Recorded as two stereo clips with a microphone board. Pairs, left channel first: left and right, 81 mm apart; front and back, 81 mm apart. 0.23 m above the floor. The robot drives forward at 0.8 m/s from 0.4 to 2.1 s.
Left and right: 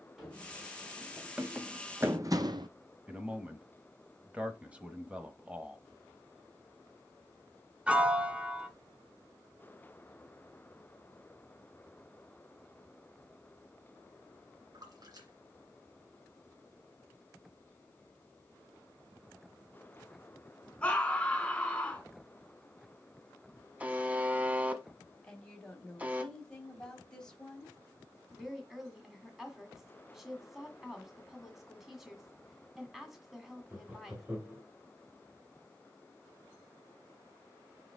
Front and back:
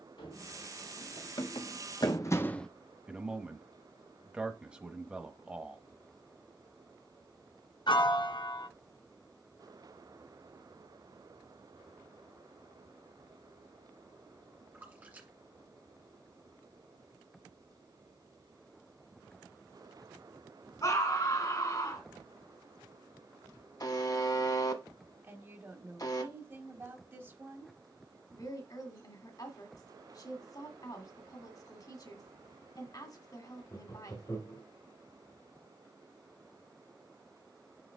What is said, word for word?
In a moment, darkness would envelop all. Very early in her efforts, she had sought out the public school teachers and asked their help and advice.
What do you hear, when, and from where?
0.2 s running footsteps: straight ahead, 3 m; by 2.7 s 85° right, 0.5 m
3.1 s a man speaking: 130° right, 0.9 m
7.9 s a piano: 15° right, 0.6 m
14.7 s a splash: 115° right, 2 m
20.8 s a scream: 20° left, 2.5 m
23.8 s a buzzer: 20° right, 1.0 m
25.2 s a woman speaking: 160° left, 1.3 m
28.3 s a woman speaking: 5° right, 1.9 m
33.7 s laughter: 20° right, 2 m